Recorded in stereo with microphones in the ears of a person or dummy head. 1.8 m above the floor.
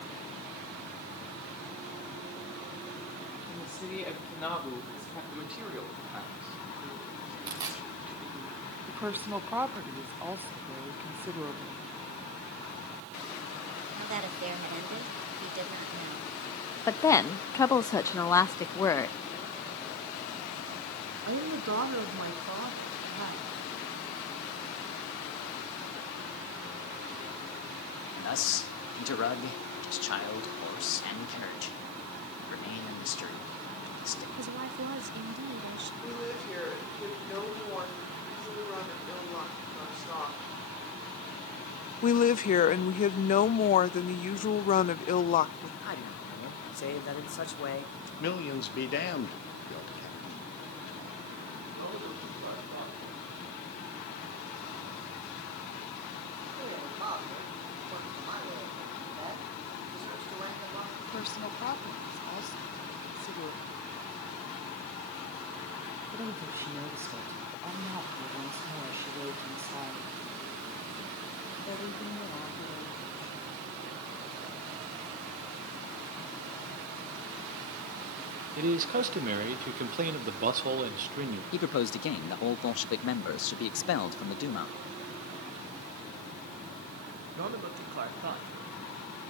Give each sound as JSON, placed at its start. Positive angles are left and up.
{"t": 3.5, "sound": "a woman speaking", "side_deg": 0, "distance_m": 3.5}
{"t": 5.3, "sound": "a man speaking", "side_deg": -5, "distance_m": 4.0}
{"t": 7.5, "sound": "tearing paper", "side_deg": -25, "distance_m": 5.5}
{"t": 8.9, "sound": "a woman speaking", "side_deg": -10, "distance_m": 1.4}
{"t": 13.9, "sound": "a woman speaking", "side_deg": -40, "distance_m": 1.1}
{"t": 16.9, "sound": "a woman speaking", "side_deg": 20, "distance_m": 0.6}
{"t": 21.3, "sound": "a woman speaking", "side_deg": -75, "distance_m": 2.5}
{"t": 28.2, "sound": "a man speaking", "side_deg": 75, "distance_m": 2.5}
{"t": 34.4, "sound": "a woman speaking", "side_deg": -60, "distance_m": 0.9}
{"t": 36.0, "sound": "a woman speaking", "side_deg": 5, "distance_m": 9.5}
{"t": 42.0, "sound": "a woman speaking", "side_deg": 45, "distance_m": 0.7}
{"t": 45.8, "sound": "a man speaking", "side_deg": 65, "distance_m": 1.6}
{"t": 48.2, "sound": "a man speaking", "side_deg": 60, "distance_m": 1.2}
{"t": 51.7, "sound": "a man speaking", "side_deg": -70, "distance_m": 6.5}
{"t": 56.6, "sound": "a man speaking", "side_deg": -25, "distance_m": 5.0}
{"t": 61.0, "sound": "a woman speaking", "side_deg": 55, "distance_m": 1.7}
{"t": 66.1, "sound": "a woman speaking", "side_deg": -15, "distance_m": 2.5}
{"t": 71.7, "sound": "a woman speaking", "side_deg": 30, "distance_m": 4.0}
{"t": 78.6, "sound": "a man speaking", "side_deg": -45, "distance_m": 1.5}
{"t": 81.5, "sound": "a man speaking", "side_deg": 75, "distance_m": 0.5}
{"t": 87.3, "sound": "a man speaking", "side_deg": -50, "distance_m": 1.7}